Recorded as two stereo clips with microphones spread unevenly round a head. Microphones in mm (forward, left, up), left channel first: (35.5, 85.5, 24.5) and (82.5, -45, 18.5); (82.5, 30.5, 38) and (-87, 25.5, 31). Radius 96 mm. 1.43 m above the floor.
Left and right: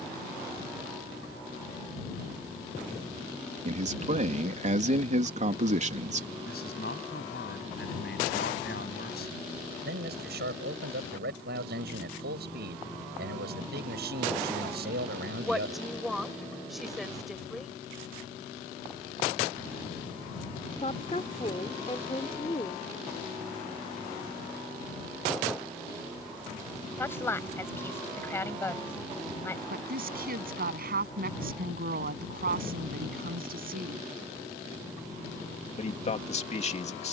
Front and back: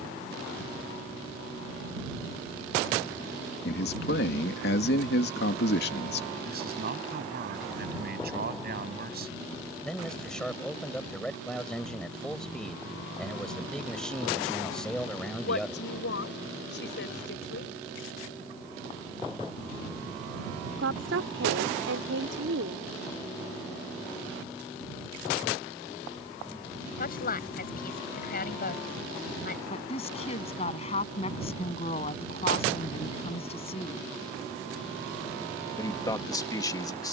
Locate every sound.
3.6 s a man speaking: 35° right
6.5 s a man speaking: 150° left
9.8 s a man speaking: 85° right
15.4 s a woman speaking: 20° left
20.8 s a woman speaking: 175° left
27.0 s a woman speaking: 35° left
29.7 s a woman speaking: 60° right
35.8 s a man speaking: 70° left